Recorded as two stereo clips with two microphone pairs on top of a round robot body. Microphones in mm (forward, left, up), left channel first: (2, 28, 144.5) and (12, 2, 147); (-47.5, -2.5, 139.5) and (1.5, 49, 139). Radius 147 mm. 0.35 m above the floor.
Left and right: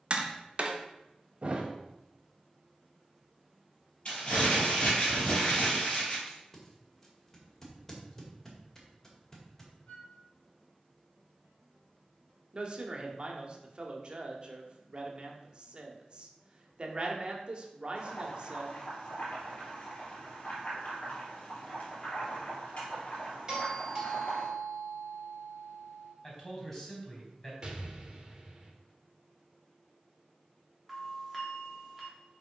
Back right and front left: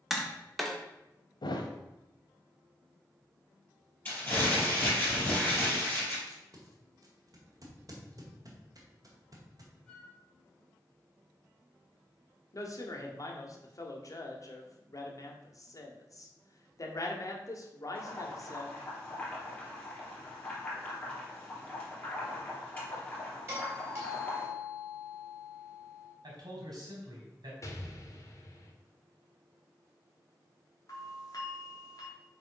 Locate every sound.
0.1 s tapping: 40° right, 1.3 m
1.4 s a thud: 125° right, 1.0 m
4.0 s crumpling: 165° left, 4 m
6.3 s tape being pulled: 40° left, 2 m
9.9 s a flute: 155° left, 3 m
12.5 s a man speaking: 115° right, 1.5 m
17.9 s boiling: 160° left, 3 m
23.5 s a doorbell: straight ahead, 3.5 m
26.2 s a man speaking: 30° left, 4 m
27.6 s an explosion: 120° right, 1.9 m
30.9 s a doorbell: 160° right, 2.5 m